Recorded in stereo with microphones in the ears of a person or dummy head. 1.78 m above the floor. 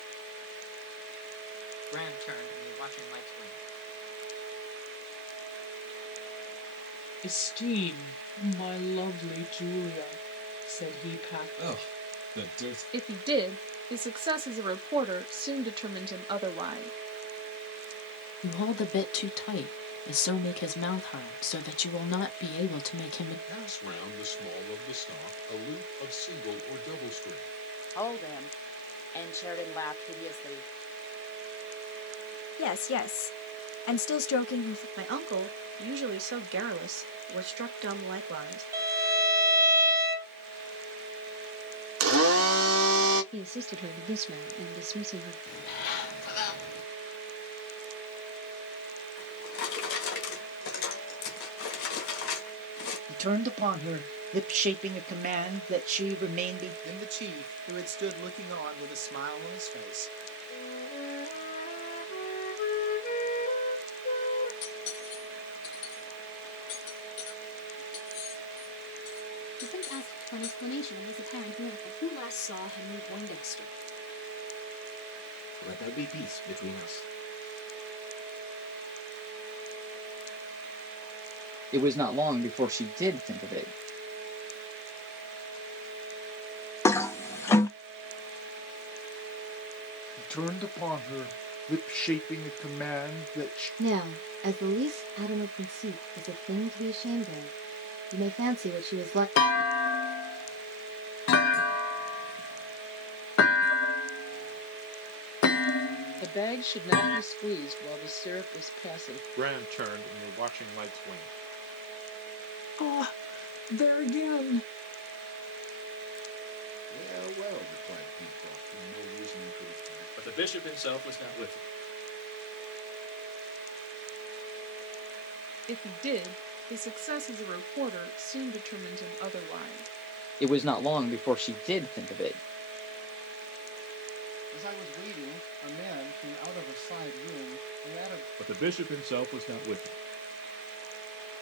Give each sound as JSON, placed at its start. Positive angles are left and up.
{"t": 1.9, "sound": "a man speaking", "side_deg": 70, "distance_m": 2.0}
{"t": 7.2, "sound": "a woman speaking", "side_deg": 40, "distance_m": 2.5}
{"t": 11.6, "sound": "a man speaking", "side_deg": -60, "distance_m": 1.9}
{"t": 12.9, "sound": "a woman speaking", "side_deg": -25, "distance_m": 1.1}
{"t": 18.4, "sound": "a woman speaking", "side_deg": 70, "distance_m": 1.5}
{"t": 23.5, "sound": "a man speaking", "side_deg": 70, "distance_m": 3.0}
{"t": 27.9, "sound": "a woman speaking", "side_deg": 15, "distance_m": 1.0}
{"t": 32.6, "sound": "a woman speaking", "side_deg": 80, "distance_m": 0.6}
{"t": 35.0, "sound": "a woman speaking", "side_deg": -65, "distance_m": 1.5}
{"t": 38.7, "sound": "a violin", "side_deg": -20, "distance_m": 1.6}
{"t": 42.0, "sound": "a blender", "side_deg": -80, "distance_m": 1.2}
{"t": 43.3, "sound": "a woman speaking", "side_deg": -35, "distance_m": 0.9}
{"t": 45.5, "sound": "a bird", "side_deg": 50, "distance_m": 1.6}
{"t": 49.2, "sound": "a drawer", "side_deg": 55, "distance_m": 1.7}
{"t": 53.1, "sound": "a man speaking", "side_deg": -50, "distance_m": 1.3}
{"t": 56.8, "sound": "a man speaking", "side_deg": -60, "distance_m": 1.0}
{"t": 60.5, "sound": "a flute", "side_deg": 45, "distance_m": 3.5}
{"t": 64.6, "sound": "cutlery clinking", "side_deg": 60, "distance_m": 2.5}
{"t": 69.6, "sound": "a woman speaking", "side_deg": 60, "distance_m": 2.0}
{"t": 72.0, "sound": "a woman speaking", "side_deg": 75, "distance_m": 2.5}
{"t": 75.6, "sound": "a man speaking", "side_deg": 75, "distance_m": 1.9}
{"t": 81.7, "sound": "a man speaking", "side_deg": -20, "distance_m": 0.8}
{"t": 86.8, "sound": "a toilet flushing", "side_deg": 15, "distance_m": 0.5}
{"t": 90.2, "sound": "a man speaking", "side_deg": 10, "distance_m": 0.9}
{"t": 93.8, "sound": "a woman speaking", "side_deg": -65, "distance_m": 1.1}
{"t": 99.4, "sound": "a clunk", "side_deg": 65, "distance_m": 1.5}
{"t": 106.2, "sound": "a woman speaking", "side_deg": 20, "distance_m": 1.0}
{"t": 109.4, "sound": "a man speaking", "side_deg": -55, "distance_m": 0.9}
{"t": 112.8, "sound": "a woman speaking", "side_deg": 65, "distance_m": 0.6}
{"t": 116.9, "sound": "a man speaking", "side_deg": -40, "distance_m": 1.5}
{"t": 120.2, "sound": "a man speaking", "side_deg": 80, "distance_m": 3.0}
{"t": 125.7, "sound": "a woman speaking", "side_deg": -40, "distance_m": 1.0}
{"t": 130.4, "sound": "a man speaking", "side_deg": 5, "distance_m": 0.5}
{"t": 134.5, "sound": "a man speaking", "side_deg": -50, "distance_m": 1.7}
{"t": 138.4, "sound": "a man speaking", "side_deg": -65, "distance_m": 0.6}